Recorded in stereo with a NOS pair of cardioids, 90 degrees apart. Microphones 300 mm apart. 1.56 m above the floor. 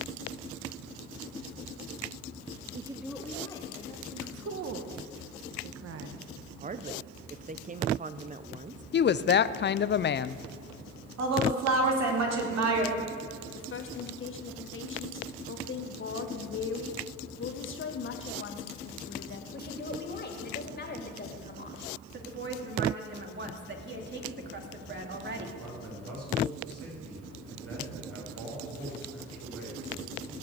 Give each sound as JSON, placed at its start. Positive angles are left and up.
{"t": 2.7, "sound": "a woman speaking", "azimuth_deg": -20, "distance_m": 0.7}
{"t": 4.1, "sound": "a woman speaking", "azimuth_deg": -50, "distance_m": 1.4}
{"t": 6.6, "sound": "a woman speaking", "azimuth_deg": -25, "distance_m": 0.8}
{"t": 8.9, "sound": "a woman speaking", "azimuth_deg": 35, "distance_m": 0.6}
{"t": 11.2, "sound": "a woman speaking", "azimuth_deg": -60, "distance_m": 3.5}
{"t": 13.6, "sound": "a woman speaking", "azimuth_deg": 40, "distance_m": 1.4}
{"t": 19.5, "sound": "a woman speaking", "azimuth_deg": 35, "distance_m": 2.5}
{"t": 22.1, "sound": "a woman speaking", "azimuth_deg": -40, "distance_m": 2.5}
{"t": 25.6, "sound": "a man speaking", "azimuth_deg": -55, "distance_m": 6.0}